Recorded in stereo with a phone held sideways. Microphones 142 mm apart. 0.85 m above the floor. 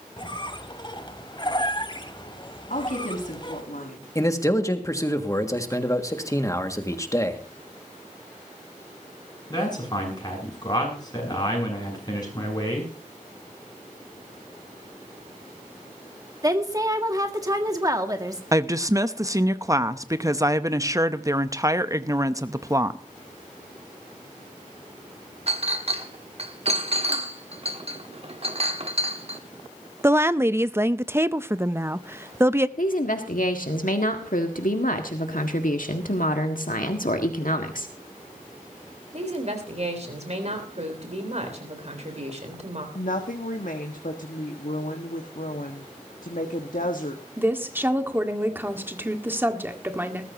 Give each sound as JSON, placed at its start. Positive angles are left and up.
{"t": 0.2, "sound": "a squeak", "side_deg": 35, "distance_m": 1.0}
{"t": 2.7, "sound": "a woman speaking", "side_deg": 65, "distance_m": 5.0}
{"t": 4.2, "sound": "a man speaking", "side_deg": 20, "distance_m": 1.7}
{"t": 9.5, "sound": "a man speaking", "side_deg": 30, "distance_m": 7.0}
{"t": 16.4, "sound": "a woman speaking", "side_deg": -25, "distance_m": 1.8}
{"t": 18.5, "sound": "a woman speaking", "side_deg": -20, "distance_m": 0.7}
{"t": 25.5, "sound": "a clink", "side_deg": -45, "distance_m": 1.3}
{"t": 30.0, "sound": "a woman speaking", "side_deg": -15, "distance_m": 0.6}
{"t": 32.8, "sound": "a woman speaking", "side_deg": 75, "distance_m": 1.6}
{"t": 39.1, "sound": "a woman speaking", "side_deg": -50, "distance_m": 3.5}
{"t": 43.0, "sound": "a woman speaking", "side_deg": 70, "distance_m": 1.4}
{"t": 47.4, "sound": "a woman speaking", "side_deg": -15, "distance_m": 1.6}